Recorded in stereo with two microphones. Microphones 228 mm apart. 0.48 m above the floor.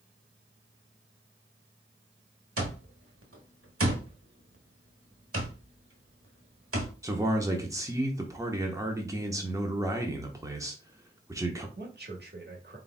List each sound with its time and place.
2.6 s an alarm clock: 70° right (ahead or behind), 1.0 m
7.0 s a man speaking: 15° right (ahead or behind), 0.7 m
11.8 s a man speaking: 45° right (ahead or behind), 1.2 m